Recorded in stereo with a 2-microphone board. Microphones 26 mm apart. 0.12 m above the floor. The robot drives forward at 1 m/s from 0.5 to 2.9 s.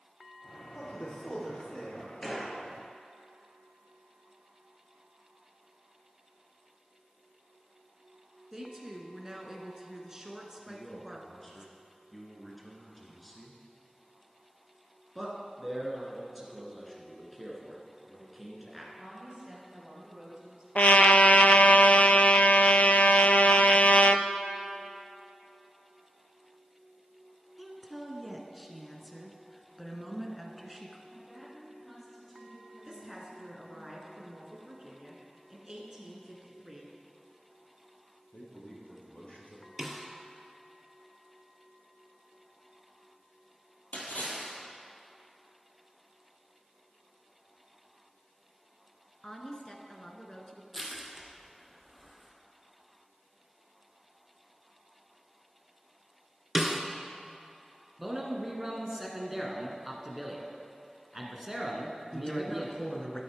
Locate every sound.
0.7 s a man speaking: 50° left (ahead or behind), 3 m; by 2.1 s 35° left (ahead or behind), 3.5 m
2.2 s a gunshot: 10° left (ahead or behind), 1.7 m
8.5 s a woman speaking: 15° right (ahead or behind), 1.2 m
10.7 s a man speaking: 5° left (ahead or behind), 2.0 m
15.2 s a man speaking: 5° right (ahead or behind), 1.6 m
19.0 s a woman speaking: 30° right (ahead or behind), 3 m
20.8 s a trumpet: 55° left (ahead or behind), 0.5 m
27.6 s a woman speaking: 5° right (ahead or behind), 1.1 m
31.1 s a woman speaking: 5° left (ahead or behind), 4 m
32.9 s a woman speaking: 25° right (ahead or behind), 1.6 m
38.3 s a man speaking: 60° left (ahead or behind), 2.5 m
39.8 s a snare drum: centre (ahead or behind), 1.1 m
43.9 s a splash: 70° left (ahead or behind), 1.9 m
49.2 s a woman speaking: 30° left (ahead or behind), 1.3 m
50.7 s crushing: 5° right (ahead or behind), 1.9 m
56.5 s a snare drum: 15° right (ahead or behind), 0.9 m
58.0 s a man speaking: 20° right (ahead or behind), 1.3 m
62.1 s a man speaking: 30° left (ahead or behind), 1.3 m